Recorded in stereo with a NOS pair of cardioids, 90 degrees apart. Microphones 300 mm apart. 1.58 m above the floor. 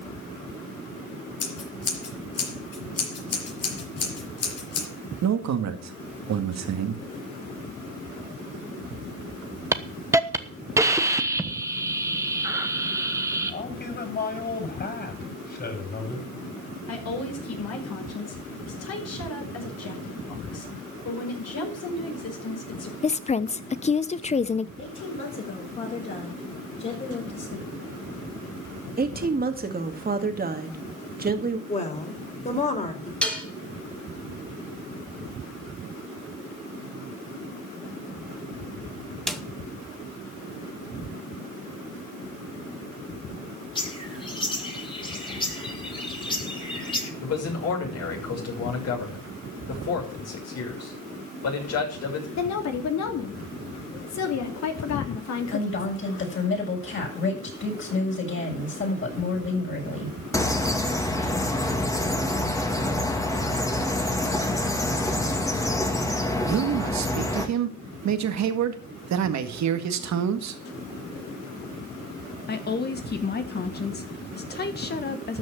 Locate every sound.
1.4 s scissors: 60° left, 5 m
5.2 s a man speaking: 65° right, 2 m
9.7 s a hiss: 10° right, 1.2 m
13.5 s a man speaking: 35° left, 7.5 m
16.9 s a woman speaking: 55° left, 5 m
23.0 s a woman speaking: 25° left, 0.9 m
24.8 s a woman speaking: 40° left, 6.5 m
29.0 s a woman speaking: 30° right, 2 m
31.7 s a woman speaking: 25° left, 4.5 m
33.2 s dishes clattering: 5° left, 2.5 m
39.3 s a snare drum: straight ahead, 1.3 m
43.8 s a bird: 15° left, 3.5 m
47.2 s a man speaking: 55° left, 6.5 m
52.4 s a woman speaking: 65° left, 3 m
55.5 s a woman speaking: 40° left, 7 m
60.3 s a bird: 10° left, 2.5 m
66.5 s a man speaking: 65° right, 1.9 m
72.5 s a woman speaking: 35° left, 1.7 m